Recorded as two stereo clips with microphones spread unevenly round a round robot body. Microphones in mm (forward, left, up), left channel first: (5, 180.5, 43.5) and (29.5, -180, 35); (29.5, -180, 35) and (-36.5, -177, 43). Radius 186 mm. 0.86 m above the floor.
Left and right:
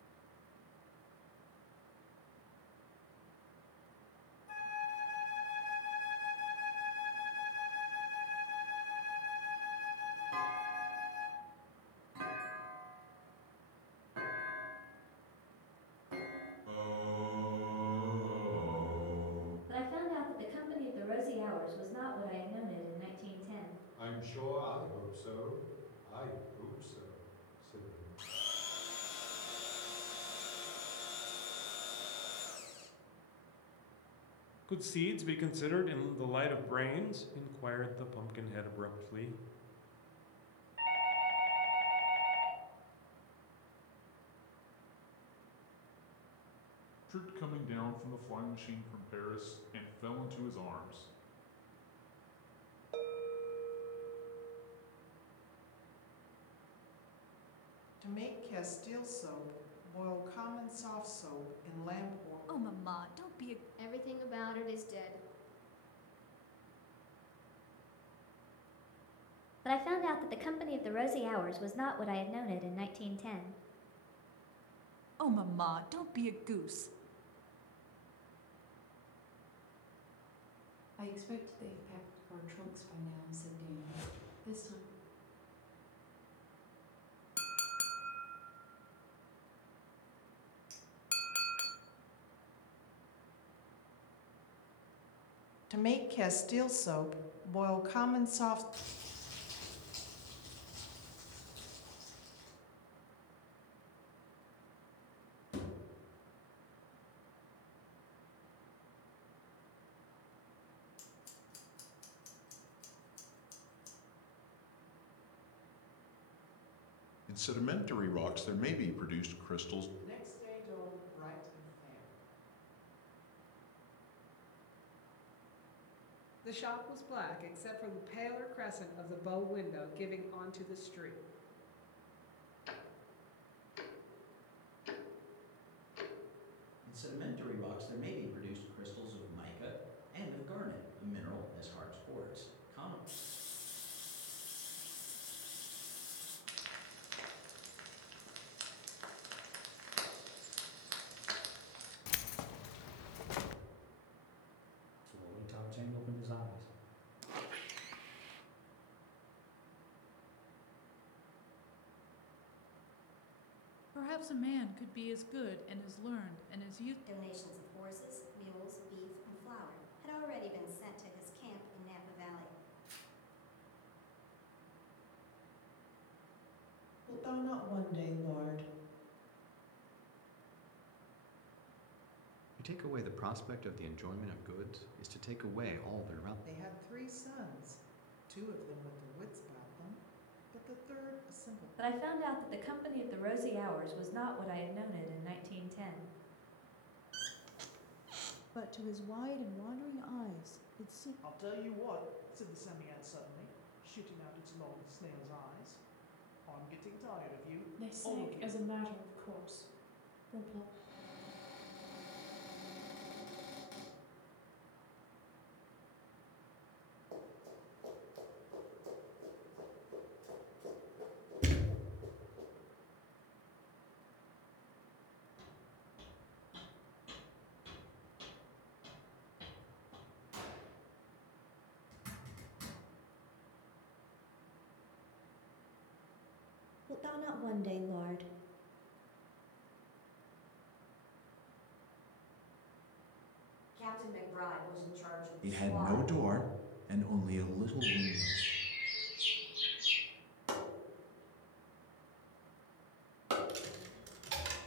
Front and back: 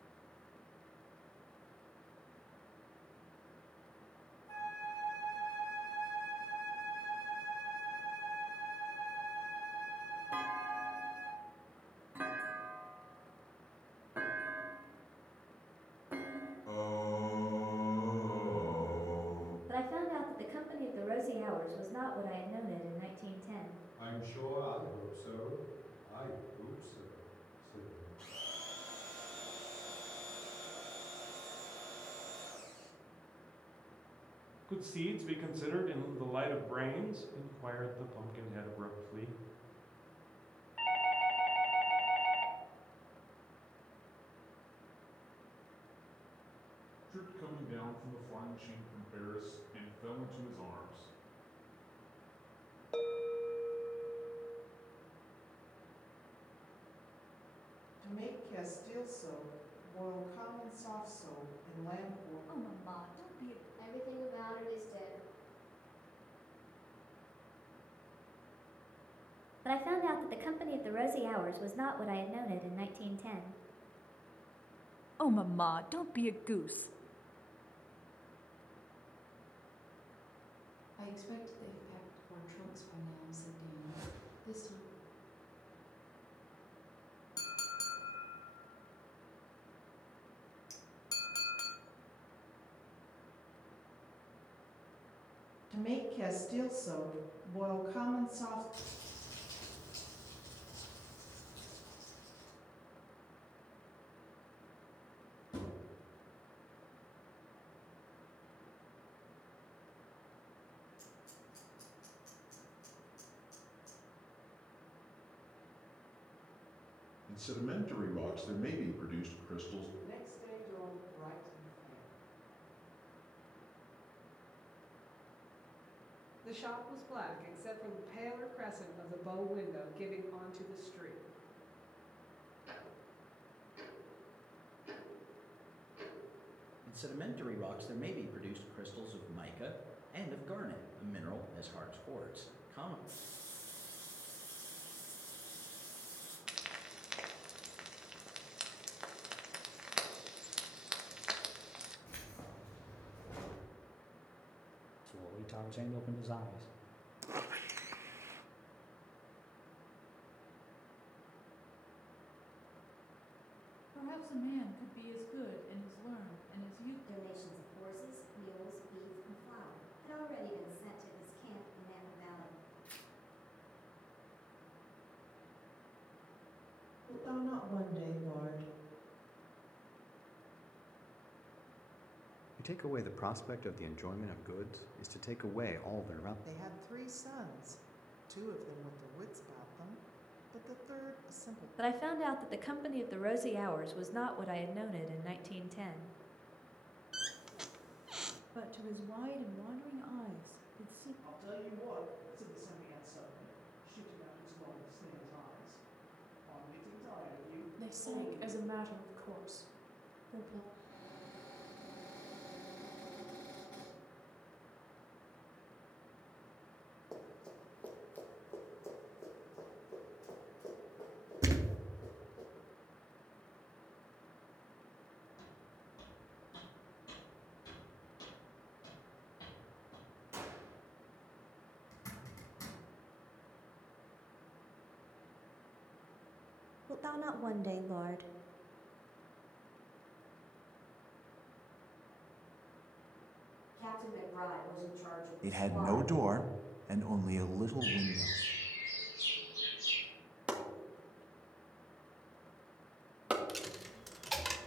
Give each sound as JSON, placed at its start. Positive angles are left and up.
{"t": 4.5, "sound": "a flute", "azimuth_deg": 25, "distance_m": 1.6}
{"t": 10.3, "sound": "a clunk", "azimuth_deg": -120, "distance_m": 1.9}
{"t": 16.7, "sound": "singing", "azimuth_deg": -30, "distance_m": 0.9}
{"t": 19.7, "sound": "a woman speaking", "azimuth_deg": -130, "distance_m": 1.7}
{"t": 24.0, "sound": "a man speaking", "azimuth_deg": 15, "distance_m": 4.0}
{"t": 28.2, "sound": "a blender", "azimuth_deg": 65, "distance_m": 1.3}
{"t": 34.7, "sound": "a man speaking", "azimuth_deg": 110, "distance_m": 0.7}
{"t": 40.8, "sound": "a doorbell", "azimuth_deg": -50, "distance_m": 1.7}
{"t": 47.1, "sound": "a man speaking", "azimuth_deg": 80, "distance_m": 0.8}
{"t": 52.9, "sound": "a bell", "azimuth_deg": -85, "distance_m": 0.7}
{"t": 58.0, "sound": "a woman speaking", "azimuth_deg": 45, "distance_m": 1.6}
{"t": 62.5, "sound": "a woman speaking", "azimuth_deg": 50, "distance_m": 0.7}
{"t": 63.8, "sound": "a woman speaking", "azimuth_deg": 35, "distance_m": 0.9}
{"t": 69.7, "sound": "a woman speaking", "azimuth_deg": -175, "distance_m": 0.7}
{"t": 75.2, "sound": "a woman speaking", "azimuth_deg": -60, "distance_m": 0.5}
{"t": 81.0, "sound": "a woman speaking", "azimuth_deg": -5, "distance_m": 1.8}
{"t": 83.8, "sound": "a whoosh", "azimuth_deg": 165, "distance_m": 1.1}
{"t": 87.4, "sound": "a clink", "azimuth_deg": 5, "distance_m": 0.7}
{"t": 90.7, "sound": "a clink", "azimuth_deg": -35, "distance_m": 2.0}
{"t": 95.7, "sound": "a woman speaking", "azimuth_deg": 85, "distance_m": 0.9}
{"t": 98.7, "sound": "crumpling", "azimuth_deg": 15, "distance_m": 4.0}
{"t": 105.5, "sound": "a thud", "azimuth_deg": 30, "distance_m": 2.5}
{"t": 111.0, "sound": "scissors", "azimuth_deg": 45, "distance_m": 2.5}
{"t": 117.3, "sound": "a man speaking", "azimuth_deg": 75, "distance_m": 1.0}
{"t": 120.0, "sound": "a woman speaking", "azimuth_deg": 40, "distance_m": 3.5}
{"t": 126.4, "sound": "a woman speaking", "azimuth_deg": 90, "distance_m": 0.9}
{"t": 132.7, "sound": "ticking", "azimuth_deg": 105, "distance_m": 1.2}
{"t": 136.9, "sound": "a man speaking", "azimuth_deg": -115, "distance_m": 1.1}
{"t": 143.1, "sound": "a running tap", "azimuth_deg": 25, "distance_m": 3.5}
{"t": 146.5, "sound": "frying", "azimuth_deg": -100, "distance_m": 1.1}
{"t": 152.1, "sound": "keys jangling", "azimuth_deg": 60, "distance_m": 0.5}
{"t": 155.1, "sound": "a man speaking", "azimuth_deg": -70, "distance_m": 0.8}
{"t": 157.2, "sound": "a squeak", "azimuth_deg": -125, "distance_m": 0.6}
{"t": 163.9, "sound": "a woman speaking", "azimuth_deg": 40, "distance_m": 0.6}
{"t": 167.1, "sound": "a woman speaking", "azimuth_deg": 55, "distance_m": 1.8}
{"t": 172.8, "sound": "tearing paper", "azimuth_deg": -75, "distance_m": 2.5}
{"t": 177.1, "sound": "a woman speaking", "azimuth_deg": 65, "distance_m": 3.0}
{"t": 182.6, "sound": "a man speaking", "azimuth_deg": -45, "distance_m": 0.6}
{"t": 186.4, "sound": "a woman speaking", "azimuth_deg": -150, "distance_m": 1.1}
{"t": 191.8, "sound": "a woman speaking", "azimuth_deg": -85, "distance_m": 1.1}
{"t": 197.1, "sound": "a squeak", "azimuth_deg": -105, "distance_m": 0.6}
{"t": 198.6, "sound": "a woman speaking", "azimuth_deg": 165, "distance_m": 0.6}
{"t": 201.2, "sound": "a woman speaking", "azimuth_deg": 125, "distance_m": 0.8}
{"t": 207.8, "sound": "a woman speaking", "azimuth_deg": -155, "distance_m": 1.4}
{"t": 210.7, "sound": "a cupboard door", "azimuth_deg": 45, "distance_m": 3.5}
{"t": 217.1, "sound": "running footsteps", "azimuth_deg": -90, "distance_m": 2.5}
{"t": 221.4, "sound": "a thud", "azimuth_deg": -155, "distance_m": 0.7}
{"t": 225.4, "sound": "footsteps", "azimuth_deg": -25, "distance_m": 3.0}
{"t": 230.3, "sound": "a gunshot", "azimuth_deg": -130, "distance_m": 1.5}
{"t": 231.9, "sound": "a zipper", "azimuth_deg": -35, "distance_m": 4.0}
{"t": 236.9, "sound": "a woman speaking", "azimuth_deg": -145, "distance_m": 0.7}
{"t": 243.8, "sound": "a woman speaking", "azimuth_deg": 35, "distance_m": 3.5}
{"t": 245.4, "sound": "a man speaking", "azimuth_deg": -135, "distance_m": 0.8}
{"t": 247.8, "sound": "a bird", "azimuth_deg": 0, "distance_m": 4.0}
{"t": 250.5, "sound": "chopping", "azimuth_deg": -110, "distance_m": 1.9}
{"t": 253.5, "sound": "a dropped coin", "azimuth_deg": -105, "distance_m": 0.6}